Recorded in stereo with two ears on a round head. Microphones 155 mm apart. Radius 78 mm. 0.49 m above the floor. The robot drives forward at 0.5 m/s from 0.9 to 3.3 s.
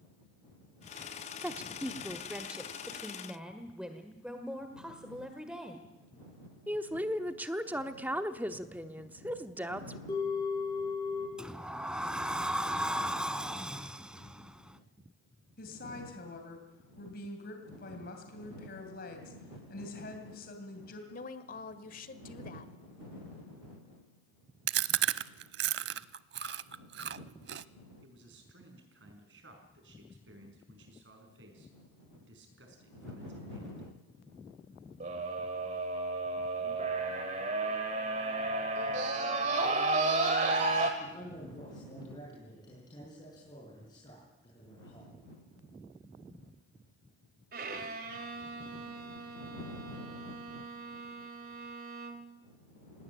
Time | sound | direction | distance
1.4 | a woman speaking | 10° right (ahead or behind) | 0.8 m
6.7 | a woman speaking | 10° right (ahead or behind) | 0.9 m
10.1 | a bell | 20° left (ahead or behind) | 4.5 m
11.4 | a sliding door | 5° right (ahead or behind) | 0.7 m
15.6 | a woman speaking | 60° left (ahead or behind) | 3 m
21.1 | a woman speaking | 55° left (ahead or behind) | 1.6 m
24.7 | chewing | 65° right (ahead or behind) | 0.6 m
28.0 | a man speaking | 80° right | 6 m
35.0 | a scream | 45° right (ahead or behind) | 1.7 m
41.0 | a man speaking | 25° left (ahead or behind) | 6.5 m
47.5 | a violin | 55° right (ahead or behind) | 2.5 m